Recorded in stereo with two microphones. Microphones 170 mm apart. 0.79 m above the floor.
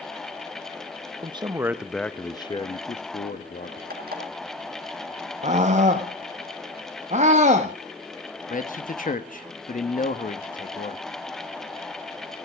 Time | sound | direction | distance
1.2 | a man speaking | 30° right (ahead or behind) | 0.7 m
3.9 | an alarm clock | 60° right (ahead or behind) | 4.5 m
5.4 | a scream | 45° right (ahead or behind) | 1.1 m
8.5 | a man speaking | 50° left (ahead or behind) | 1.1 m